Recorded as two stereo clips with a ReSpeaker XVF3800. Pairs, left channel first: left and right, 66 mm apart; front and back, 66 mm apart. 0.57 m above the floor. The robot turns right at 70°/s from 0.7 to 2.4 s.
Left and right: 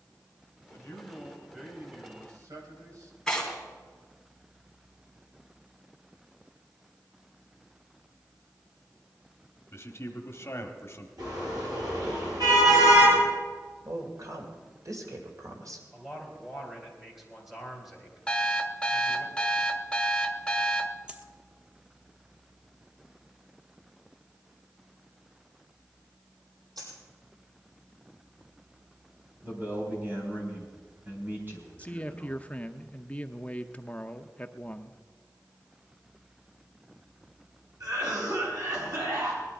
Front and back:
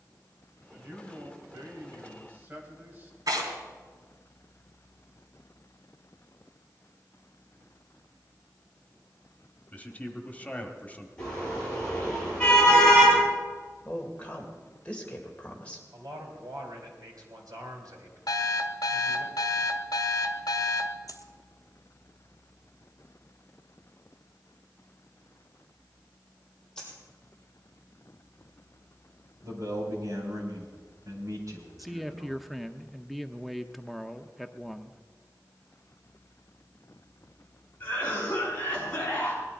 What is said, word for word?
You know daily Saturdays. The C T book was silent for some. Oh, come. This gave a promise. A lot of water in it makes one's arms ache. The bell began ringing, and meet you. See after your friend and be in the wave tomorrow at one.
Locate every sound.
0.7 s a man speaking: 120° left, 3 m; by 3.2 s 120° right, 3 m
3.3 s tearing paper: 170° left, 2.5 m
9.7 s a man speaking: 55° left, 1.2 m
11.2 s a car horn: 75° right, 7.5 m
13.8 s a woman speaking: 70° right, 2.5 m
15.9 s a man speaking: 175° right, 3.5 m
18.3 s an alarm clock: 10° left, 0.9 m
21.1 s a dropped coin: 20° right, 1.1 m
26.8 s a dropped coin: 80° right, 4 m
29.4 s a man speaking: 150° right, 3.5 m
31.8 s a man speaking: 90° left, 0.6 m
37.8 s a cough: 65° right, 6 m